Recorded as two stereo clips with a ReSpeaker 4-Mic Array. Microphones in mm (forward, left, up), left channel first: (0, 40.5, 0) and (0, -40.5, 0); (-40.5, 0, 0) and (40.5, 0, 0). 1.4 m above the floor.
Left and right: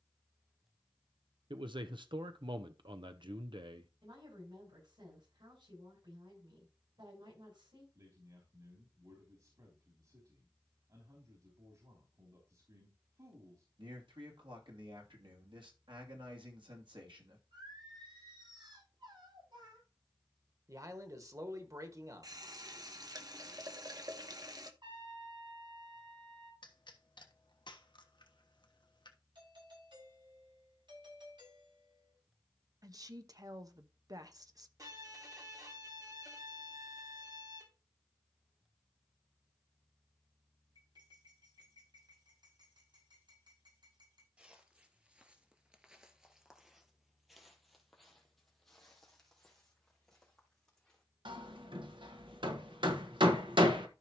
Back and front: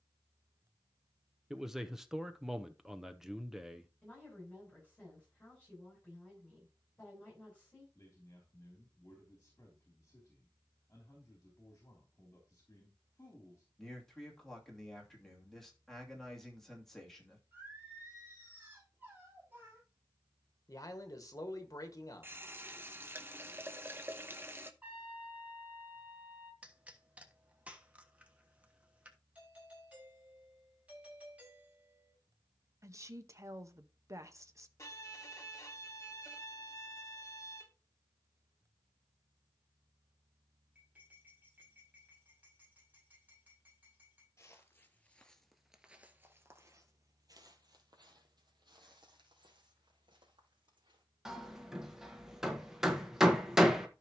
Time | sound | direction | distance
1.5 | a man speaking | 85° right | 0.7 m
4.0 | a woman speaking | 105° right | 8.5 m
8.0 | a man speaking | 125° right | 3 m
13.8 | a man speaking | 95° right | 3 m
17.5 | singing | 70° right | 5 m
20.7 | a man speaking | 135° right | 1.6 m
22.2 | a running tap | 60° right | 0.9 m
24.8 | a trumpet | 75° right | 7 m
26.6 | a pop | 75° left | 1.2 m
29.4 | a doorbell | 75° right | 6 m
32.8 | a woman speaking | 50° right | 1.1 m
34.8 | a violin | 130° right | 1.6 m
40.8 | cutlery clinking | 70° right | 5 m
44.4 | footsteps | 155° right | 1.7 m
51.2 | hammering | 85° right | 1.4 m